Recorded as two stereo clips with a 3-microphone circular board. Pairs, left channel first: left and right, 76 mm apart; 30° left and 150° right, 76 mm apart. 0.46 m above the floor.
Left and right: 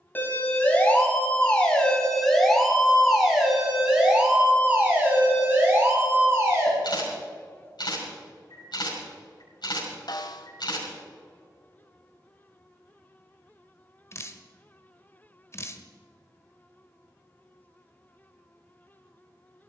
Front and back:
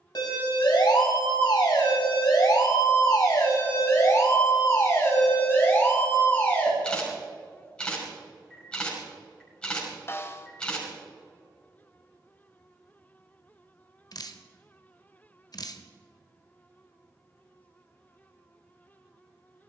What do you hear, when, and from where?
0.1 s a siren: 30° left, 4.5 m; by 6.7 s 35° right, 5.5 m
6.8 s a camera shutter: 105° left, 5.5 m
10.1 s a snare drum: 85° left, 1.4 m
14.1 s dripping: 45° left, 1.2 m